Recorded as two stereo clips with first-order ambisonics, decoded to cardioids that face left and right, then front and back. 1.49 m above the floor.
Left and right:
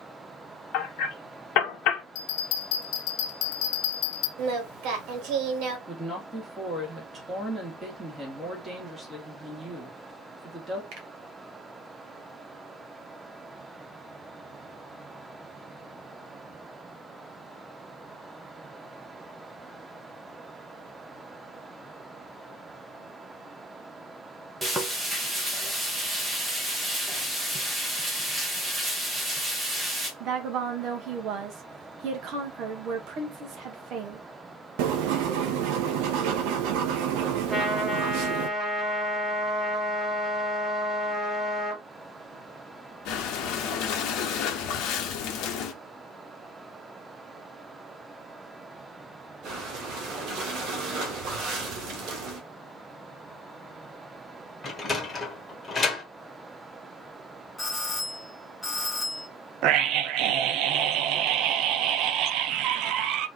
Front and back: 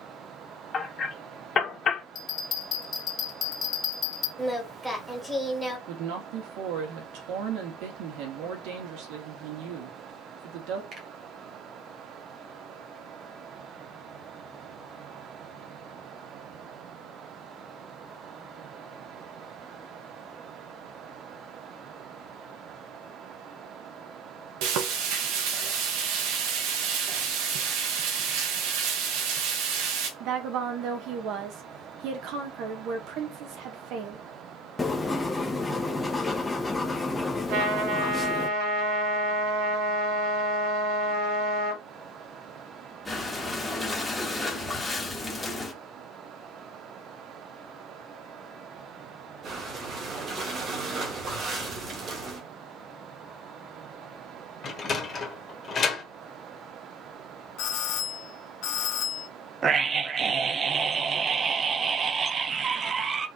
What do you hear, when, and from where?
0.7 s hammering: 65° left, 1.3 m
2.1 s a bell: 60° left, 1.7 m
4.4 s singing: 95° right, 1.5 m
5.9 s a woman speaking: 165° right, 2 m
10.9 s a finger snap: 120° right, 1.9 m
24.6 s frying: 170° right, 1.3 m
30.2 s a woman speaking: 140° right, 1.3 m
34.8 s writing: 80° right, 0.8 m
37.5 s a trumpet: 175° right, 1.9 m
43.0 s breathing: 85° left, 1.2 m
49.4 s breathing: 125° right, 1.9 m
54.6 s a sliding door: 30° left, 1.2 m
57.6 s a doorbell: straight ahead, 1.6 m
59.6 s a scream: 120° right, 0.5 m